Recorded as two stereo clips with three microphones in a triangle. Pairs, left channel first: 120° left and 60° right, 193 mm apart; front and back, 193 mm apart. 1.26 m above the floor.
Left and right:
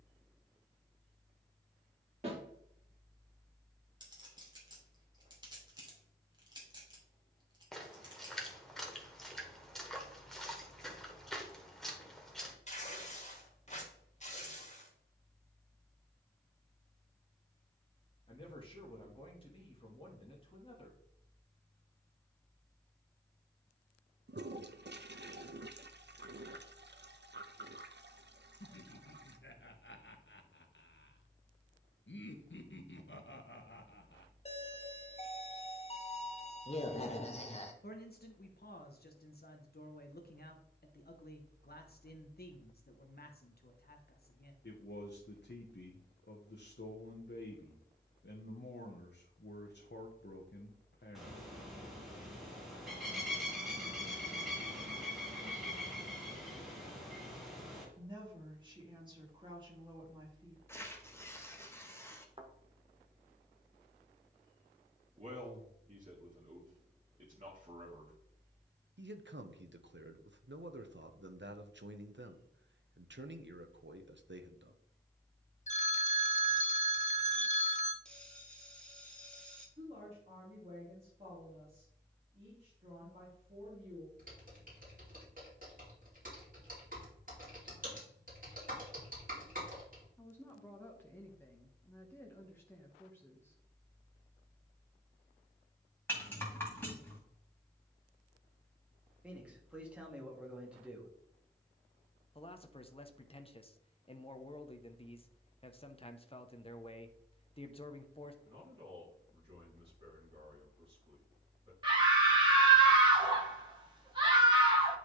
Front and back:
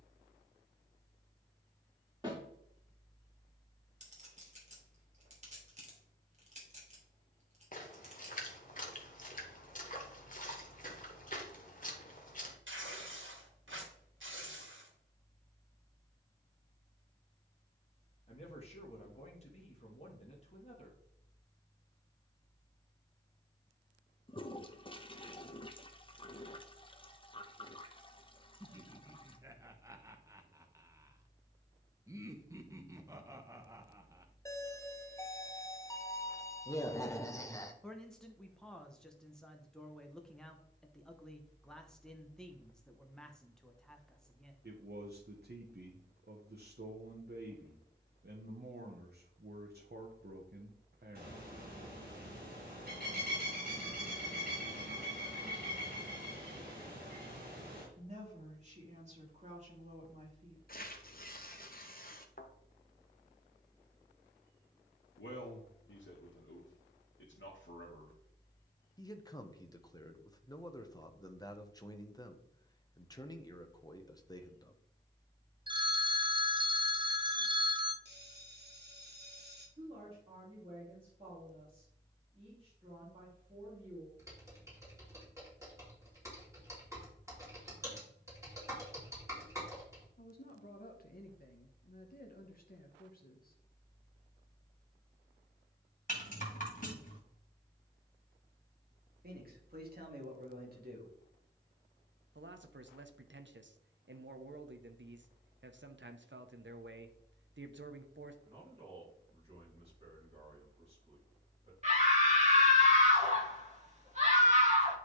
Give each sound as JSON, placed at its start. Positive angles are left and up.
{"t": 2.2, "sound": "a snare drum", "azimuth_deg": -115, "distance_m": 4.0}
{"t": 4.0, "sound": "a clink", "azimuth_deg": -130, "distance_m": 2.5}
{"t": 7.7, "sound": "a splash", "azimuth_deg": 30, "distance_m": 1.3}
{"t": 12.7, "sound": "tearing paper", "azimuth_deg": 175, "distance_m": 1.9}
{"t": 18.3, "sound": "a man speaking", "azimuth_deg": 60, "distance_m": 1.4}
{"t": 24.3, "sound": "a toilet flushing", "azimuth_deg": -55, "distance_m": 0.6}
{"t": 28.6, "sound": "laughter", "azimuth_deg": 105, "distance_m": 1.0}
{"t": 34.5, "sound": "a doorbell", "azimuth_deg": 70, "distance_m": 0.8}
{"t": 37.8, "sound": "a man speaking", "azimuth_deg": 85, "distance_m": 0.8}
{"t": 44.6, "sound": "a man speaking", "azimuth_deg": 145, "distance_m": 1.0}
{"t": 51.1, "sound": "a bird", "azimuth_deg": -150, "distance_m": 3.0}
{"t": 58.0, "sound": "a woman speaking", "azimuth_deg": -125, "distance_m": 2.5}
{"t": 60.7, "sound": "tearing paper", "azimuth_deg": 45, "distance_m": 1.0}
{"t": 62.4, "sound": "a thud", "azimuth_deg": -10, "distance_m": 1.1}
{"t": 65.2, "sound": "a man speaking", "azimuth_deg": 0, "distance_m": 1.5}
{"t": 69.0, "sound": "a man speaking", "azimuth_deg": -70, "distance_m": 0.9}
{"t": 75.7, "sound": "a phone ringing", "azimuth_deg": 130, "distance_m": 0.6}
{"t": 78.0, "sound": "a bell", "azimuth_deg": -155, "distance_m": 1.6}
{"t": 79.8, "sound": "a woman speaking", "azimuth_deg": -120, "distance_m": 2.5}
{"t": 84.2, "sound": "typing on a keyboard", "azimuth_deg": -105, "distance_m": 3.0}
{"t": 90.2, "sound": "a woman speaking", "azimuth_deg": 40, "distance_m": 1.0}
{"t": 96.1, "sound": "a rattle", "azimuth_deg": 40, "distance_m": 2.0}
{"t": 99.2, "sound": "a man speaking", "azimuth_deg": -145, "distance_m": 2.0}
{"t": 102.3, "sound": "a man speaking", "azimuth_deg": 180, "distance_m": 0.8}
{"t": 108.5, "sound": "a man speaking", "azimuth_deg": -120, "distance_m": 3.5}
{"t": 111.8, "sound": "a scream", "azimuth_deg": -130, "distance_m": 1.9}